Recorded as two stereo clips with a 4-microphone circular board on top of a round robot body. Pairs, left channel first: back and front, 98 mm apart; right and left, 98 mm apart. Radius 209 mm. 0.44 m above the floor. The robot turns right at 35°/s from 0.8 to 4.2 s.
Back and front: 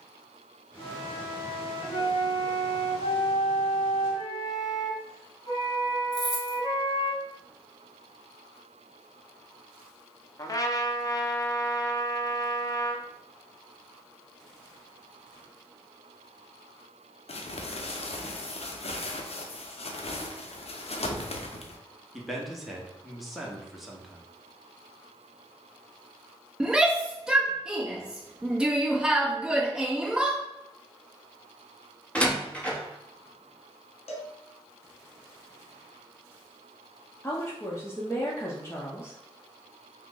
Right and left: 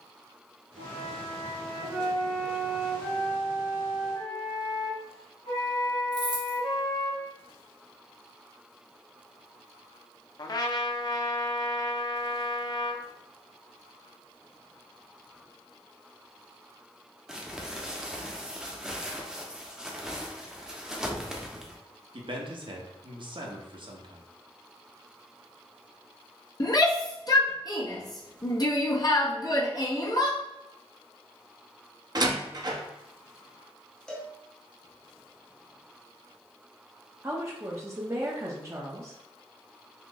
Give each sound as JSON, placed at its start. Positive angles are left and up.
{"t": 0.8, "sound": "a flute", "azimuth_deg": 105, "distance_m": 0.9}
{"t": 6.1, "sound": "keys jangling", "azimuth_deg": 130, "distance_m": 1.2}
{"t": 10.4, "sound": "a trumpet", "azimuth_deg": -130, "distance_m": 0.7}
{"t": 17.3, "sound": "crumpling", "azimuth_deg": 175, "distance_m": 0.5}
{"t": 22.1, "sound": "a man speaking", "azimuth_deg": 90, "distance_m": 1.1}
{"t": 26.6, "sound": "a shout", "azimuth_deg": -80, "distance_m": 0.9}
{"t": 32.1, "sound": "a door slam", "azimuth_deg": 105, "distance_m": 1.1}
{"t": 34.1, "sound": "a cowbell", "azimuth_deg": -175, "distance_m": 0.6}
{"t": 37.2, "sound": "a woman speaking", "azimuth_deg": 135, "distance_m": 0.9}